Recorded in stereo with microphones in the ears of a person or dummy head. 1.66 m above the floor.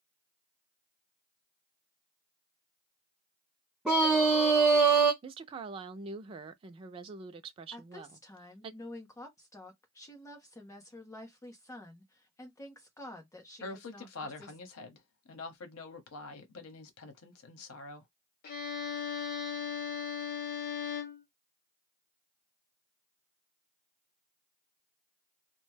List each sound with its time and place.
3.9 s a scream: centre (ahead or behind), 0.9 m
5.2 s a woman speaking: 30° right (ahead or behind), 0.5 m
7.7 s a woman speaking: 20° left (ahead or behind), 1.0 m
13.6 s a woman speaking: 70° left (ahead or behind), 0.9 m
18.4 s a violin: 55° left (ahead or behind), 0.8 m